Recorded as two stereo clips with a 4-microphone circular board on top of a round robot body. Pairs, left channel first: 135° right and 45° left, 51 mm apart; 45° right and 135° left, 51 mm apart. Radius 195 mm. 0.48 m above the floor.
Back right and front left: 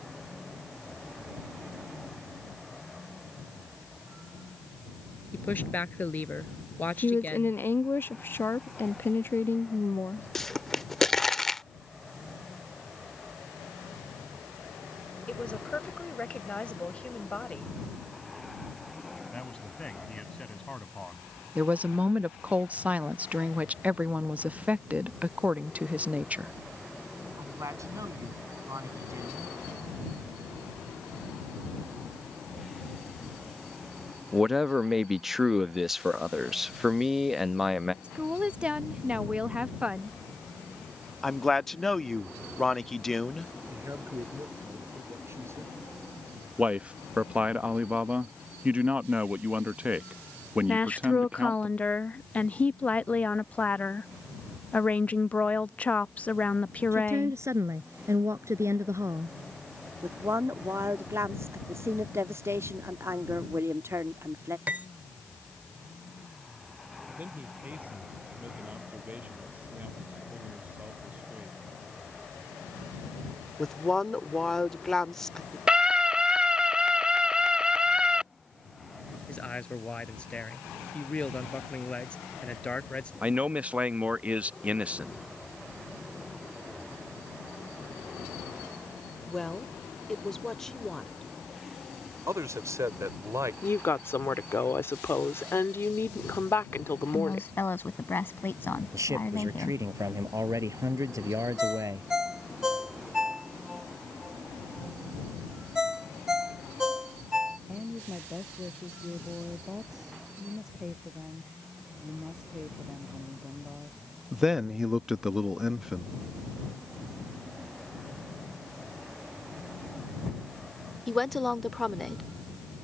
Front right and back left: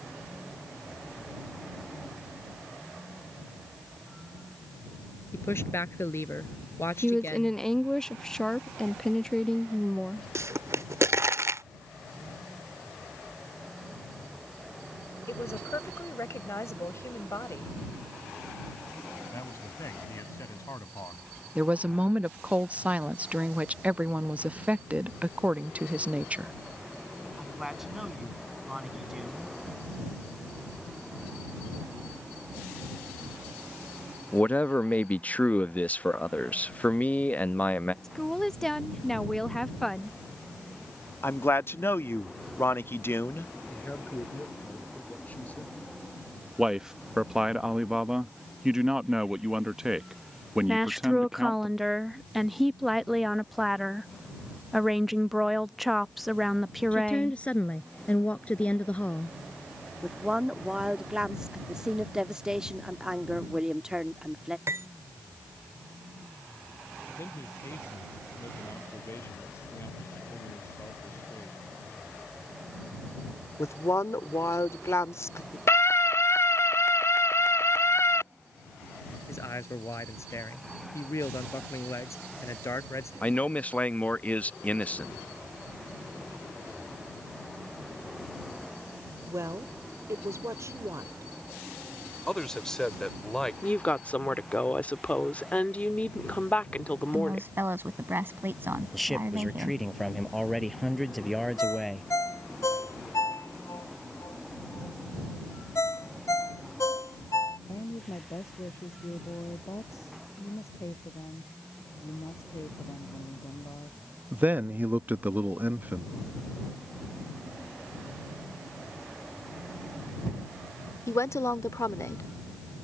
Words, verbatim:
He pushed back the lever, watched again. He was again. in an anguish of sharp and penetrating remorse. It was a perfectly recognizable human body. That was the thing he had set his heart upon. There was a moment of cold silence during which everyone was affected according to his nature. I'm glad to know you, Montague Doom. Whatever may be true of this for others, for me and my ima- School is done, now we'll have fun. I'm glad to know you, Ronicky Dune. Wife, replied Ali Baba, you do not know what you undertake. When you Mash through a colander and heap lightly on a platter, arranging broiled chops around the puree. She turned suddenly and walked to the end of the hall. With one wild glance at the scene of devastation and anger, William turned and fled. I think his patron should make an observation of the opposite pulling his belt straight. With one wild glance at the... His eyes were wide and staring. He reeled on buckling legs, and a dark red... I know Miss Langmore is innocent. Well, it was what she wanted. Others have said that light... You've got somewhere to go, I suppose, and you needn't come back until the morning. Those fellows with the brass plates on. The ship was retreating from him already hundreds of yards away. And with my best wishes, dear boy, but you must pay for them. You must pay for them, Henry Dunbar. Then he looked at the little infant. He went along the promenade.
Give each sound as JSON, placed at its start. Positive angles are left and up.
{"t": 5.3, "sound": "a woman speaking", "azimuth_deg": -80}
{"t": 7.0, "sound": "a woman speaking", "azimuth_deg": -120}
{"t": 10.3, "sound": "a pop", "azimuth_deg": 140}
{"t": 15.3, "sound": "a woman speaking", "azimuth_deg": -70}
{"t": 19.3, "sound": "a man speaking", "azimuth_deg": -65}
{"t": 21.6, "sound": "a woman speaking", "azimuth_deg": 85}
{"t": 27.4, "sound": "a man speaking", "azimuth_deg": 50}
{"t": 34.3, "sound": "a man speaking", "azimuth_deg": -35}
{"t": 38.0, "sound": "a woman speaking", "azimuth_deg": 20}
{"t": 41.2, "sound": "a man speaking", "azimuth_deg": -55}
{"t": 43.7, "sound": "a man speaking", "azimuth_deg": 10}
{"t": 46.6, "sound": "a man speaking", "azimuth_deg": 70}
{"t": 50.7, "sound": "a woman speaking", "azimuth_deg": -140}
{"t": 56.9, "sound": "a woman speaking", "azimuth_deg": 20}
{"t": 60.0, "sound": "a woman speaking", "azimuth_deg": 60}
{"t": 64.7, "sound": "cutlery clinking", "azimuth_deg": 105}
{"t": 67.2, "sound": "a man speaking", "azimuth_deg": -15}
{"t": 73.6, "sound": "a woman speaking", "azimuth_deg": -55}
{"t": 75.7, "sound": "a scream", "azimuth_deg": -30}
{"t": 79.3, "sound": "a man speaking", "azimuth_deg": -65}
{"t": 83.2, "sound": "a man speaking", "azimuth_deg": -5}
{"t": 89.3, "sound": "a woman speaking", "azimuth_deg": 145}
{"t": 92.3, "sound": "a man speaking", "azimuth_deg": 30}
{"t": 93.6, "sound": "a woman speaking", "azimuth_deg": -105}
{"t": 97.1, "sound": "a woman speaking", "azimuth_deg": 175}
{"t": 98.9, "sound": "a man speaking", "azimuth_deg": 40}
{"t": 101.6, "sound": "a ringtone", "azimuth_deg": -35}
{"t": 107.7, "sound": "a woman speaking", "azimuth_deg": -35}
{"t": 114.3, "sound": "a man speaking", "azimuth_deg": 120}
{"t": 121.1, "sound": "a woman speaking", "azimuth_deg": -50}